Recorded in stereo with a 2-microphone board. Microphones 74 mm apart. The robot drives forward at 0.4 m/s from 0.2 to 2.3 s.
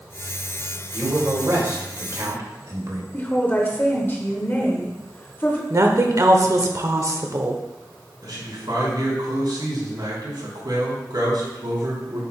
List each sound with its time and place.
0.9 s a man speaking: 40° right (ahead or behind), 2 m; by 3.0 s 45° right (ahead or behind), 2.0 m
3.1 s a woman speaking: 25° left (ahead or behind), 1.2 m
5.7 s a woman speaking: 45° right (ahead or behind), 1.0 m
8.2 s a man speaking: 65° right (ahead or behind), 3.5 m